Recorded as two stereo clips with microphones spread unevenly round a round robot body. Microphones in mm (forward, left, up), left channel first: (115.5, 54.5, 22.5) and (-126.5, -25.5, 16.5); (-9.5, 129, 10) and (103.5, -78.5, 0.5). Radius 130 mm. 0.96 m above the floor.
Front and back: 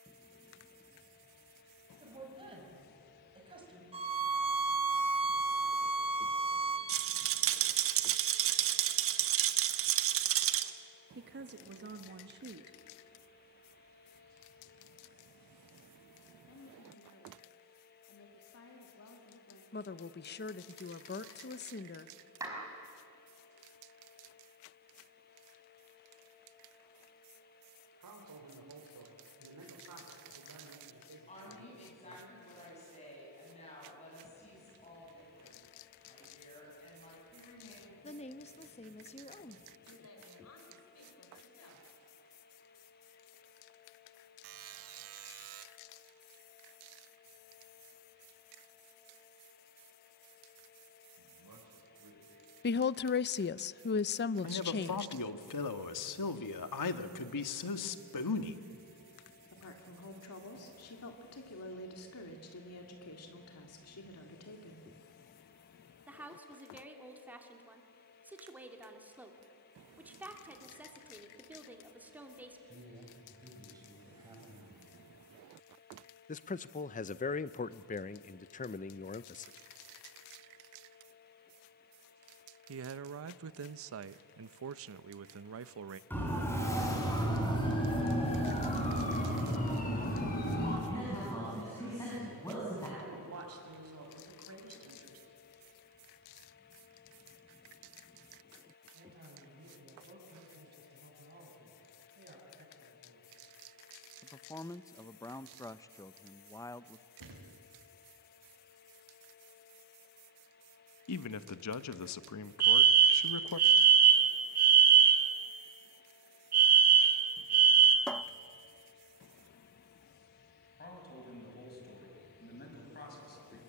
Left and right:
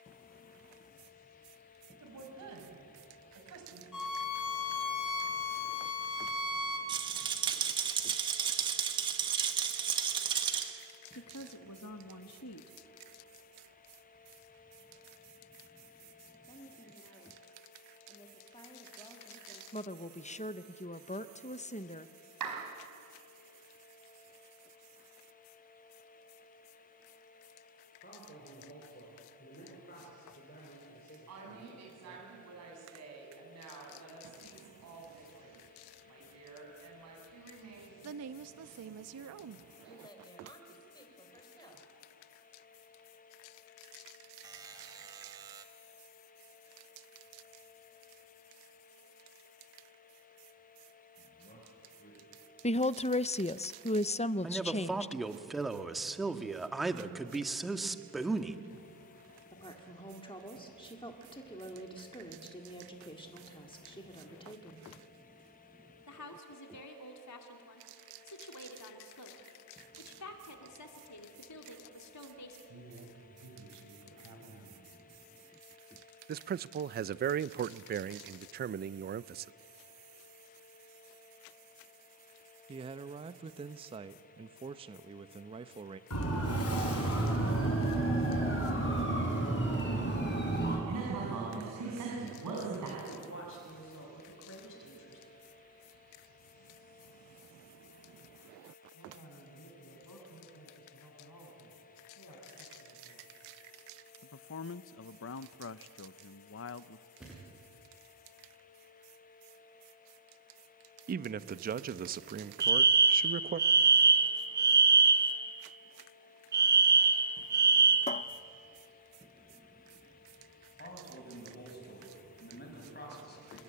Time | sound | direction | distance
2.0 | a woman speaking | 90° right | 6 m
3.9 | a violin | 130° left | 3 m
6.9 | a rattle | 130° right | 1.3 m
11.2 | a woman speaking | 150° left | 1.2 m
16.5 | a woman speaking | 50° left | 2.5 m
19.7 | a woman speaking | 60° left | 0.9 m
22.4 | a clap | 85° right | 4.5 m
28.0 | a man speaking | straight behind | 4 m
31.3 | a woman speaking | 50° right | 9 m
38.0 | a woman speaking | 50° right | 1.1 m
39.8 | a woman speaking | 45° left | 5 m
44.4 | a buzzer | 135° right | 1.1 m
51.2 | a man speaking | 175° right | 5.5 m
52.6 | a woman speaking | 60° left | 0.5 m
54.4 | a man speaking | 30° left | 1.5 m
59.5 | a woman speaking | 50° left | 2 m
66.1 | a woman speaking | 115° left | 3 m
72.7 | a man speaking | 85° right | 4.5 m
76.3 | a man speaking | 35° right | 0.5 m
82.7 | a man speaking | 130° right | 0.7 m
86.1 | a siren | 100° left | 6.5 m
90.9 | a man speaking | 60° right | 7.5 m
93.0 | a woman speaking | 165° left | 5.5 m
98.9 | a man speaking | 145° left | 7.5 m
104.2 | a man speaking | 95° left | 0.6 m
107.2 | a thud | 150° right | 6 m
111.1 | a man speaking | 10° right | 0.8 m
112.6 | a fire alarm | 130° right | 1.9 m
118.1 | a cupboard door | 100° left | 0.5 m
120.8 | a man speaking | 70° left | 6.5 m